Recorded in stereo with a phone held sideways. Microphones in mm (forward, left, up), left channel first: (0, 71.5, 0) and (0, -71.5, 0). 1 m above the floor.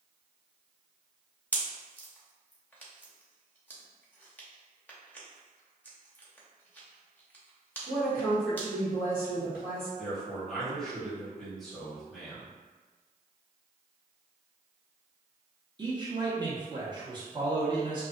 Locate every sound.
1.5 s a pop: 10° left (ahead or behind), 0.6 m
7.9 s a woman speaking: 70° right (ahead or behind), 1.2 m
10.0 s a man speaking: centre (ahead or behind), 1.1 m
15.8 s a man speaking: 30° right (ahead or behind), 0.9 m